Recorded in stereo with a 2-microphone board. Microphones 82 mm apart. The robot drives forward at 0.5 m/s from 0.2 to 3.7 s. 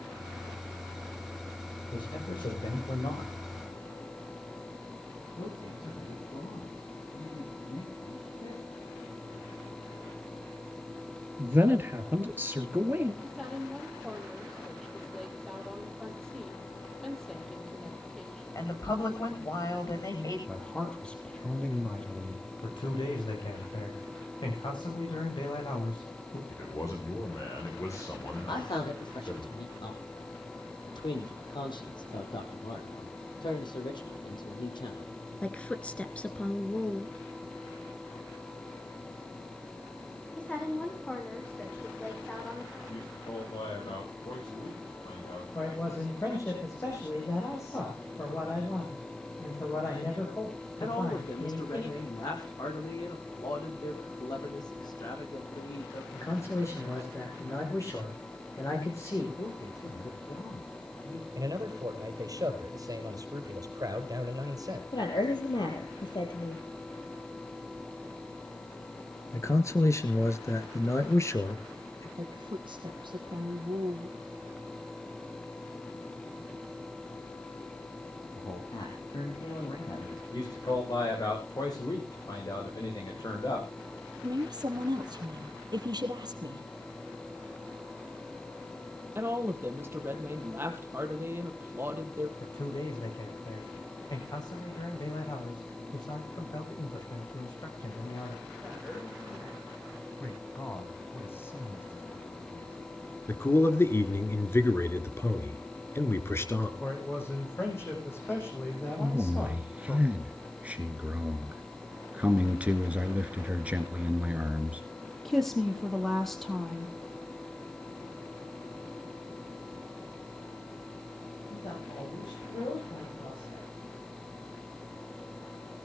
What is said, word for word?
His efforts at that were not. Then it happened to circle wing. He sat in one corner, stretched his legs out on the front seat, and sank into meditation. And the public went wild, and they hated him. My heart was pounding mightily. For two days they came back, and constantly during daylight hours. It wasn't your man, it was someone else. I found it refreshing to meet up. Twinge of conscience about Doctor Martin turned Sir Richmond into a new channel. Like footsteps upon a wall. He sat in one corner, stretched his legs out on the front. He's told by about twice a week. For it was in friendship especially that I sought for what I wanted, and for what I never hoped to find. And all of them, Mister Redmayne laughed heartily and applauded their cleverness extravagantly. The consolation was that the night was short, and I could see. In another fortnight, they shoved it, the same unscrupulous crowd, down to nine cents. What on earth is the matter? He said to me. The consolation was that the night was short. Like footsteps upon the wall. Used to call by about twice a week to find out if anything had turned up. Maybe someone else, you know, if you should ask me. And all of them, Mister Redmayne laughed heartily and applauded their... For two days they came there, and constantly during daylight hours, besides compelled the Englishman to instruct him in the art of... Great God, what a scene. The cool of the evening invigorated the pony, and we pushed on. For it was in friendship especially that I saw. Oh, my head, she groaned, coming to as I lifted her gently in my arms. Kiss me for the last time.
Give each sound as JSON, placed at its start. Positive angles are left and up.
{"t": 1.9, "sound": "a man speaking", "side_deg": 70, "distance_m": 7.5}
{"t": 5.4, "sound": "a man speaking", "side_deg": 75, "distance_m": 9.5}
{"t": 11.4, "sound": "a man speaking", "side_deg": -25, "distance_m": 2.0}
{"t": 13.2, "sound": "a woman speaking", "side_deg": 5, "distance_m": 4.0}
{"t": 18.6, "sound": "a woman speaking", "side_deg": 45, "distance_m": 10.0}
{"t": 20.5, "sound": "a man speaking", "side_deg": 15, "distance_m": 3.0}
{"t": 22.6, "sound": "a man speaking", "side_deg": 75, "distance_m": 9.0}
{"t": 26.5, "sound": "a man speaking", "side_deg": 40, "distance_m": 7.0}
{"t": 28.5, "sound": "a man speaking", "side_deg": 70, "distance_m": 4.5}
{"t": 35.4, "sound": "a woman speaking", "side_deg": 15, "distance_m": 1.4}
{"t": 40.4, "sound": "a woman speaking", "side_deg": 15, "distance_m": 6.5}
{"t": 42.9, "sound": "a man speaking", "side_deg": 80, "distance_m": 9.0}
{"t": 45.5, "sound": "a man speaking", "side_deg": 40, "distance_m": 7.0}
{"t": 50.8, "sound": "a woman speaking", "side_deg": 60, "distance_m": 5.0}
{"t": 56.1, "sound": "a man speaking", "side_deg": 40, "distance_m": 7.0}
{"t": 59.4, "sound": "a man speaking", "side_deg": 45, "distance_m": 3.0}
{"t": 61.4, "sound": "a man speaking", "side_deg": -50, "distance_m": 3.5}
{"t": 64.9, "sound": "a woman speaking", "side_deg": 65, "distance_m": 3.0}
{"t": 69.3, "sound": "a man speaking", "side_deg": 35, "distance_m": 1.9}
{"t": 72.2, "sound": "a woman speaking", "side_deg": -65, "distance_m": 3.0}
{"t": 78.3, "sound": "a man speaking", "side_deg": 60, "distance_m": 4.0}
{"t": 80.3, "sound": "a man speaking", "side_deg": 50, "distance_m": 7.5}
{"t": 84.2, "sound": "a woman speaking", "side_deg": -60, "distance_m": 3.0}
{"t": 89.2, "sound": "a woman speaking", "side_deg": -30, "distance_m": 3.0}
{"t": 92.4, "sound": "a man speaking", "side_deg": 55, "distance_m": 8.0}
{"t": 98.6, "sound": "a woman speaking", "side_deg": 30, "distance_m": 9.0}
{"t": 100.2, "sound": "a man speaking", "side_deg": 30, "distance_m": 6.0}
{"t": 103.3, "sound": "a man speaking", "side_deg": 30, "distance_m": 2.0}
{"t": 106.8, "sound": "a man speaking", "side_deg": 30, "distance_m": 6.5}
{"t": 109.0, "sound": "a man speaking", "side_deg": -15, "distance_m": 1.7}
{"t": 115.2, "sound": "a woman speaking", "side_deg": 5, "distance_m": 3.5}
{"t": 121.5, "sound": "a woman speaking", "side_deg": 75, "distance_m": 9.0}